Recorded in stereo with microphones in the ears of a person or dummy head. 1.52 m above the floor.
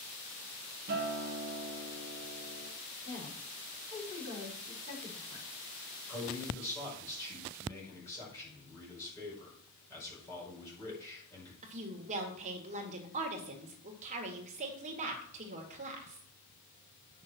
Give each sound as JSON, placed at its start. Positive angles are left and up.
{"t": 0.9, "sound": "a guitar", "side_deg": -55, "distance_m": 1.4}
{"t": 3.0, "sound": "a woman speaking", "side_deg": 30, "distance_m": 5.5}
{"t": 6.1, "sound": "a man speaking", "side_deg": 15, "distance_m": 5.5}
{"t": 11.6, "sound": "a woman speaking", "side_deg": -40, "distance_m": 2.0}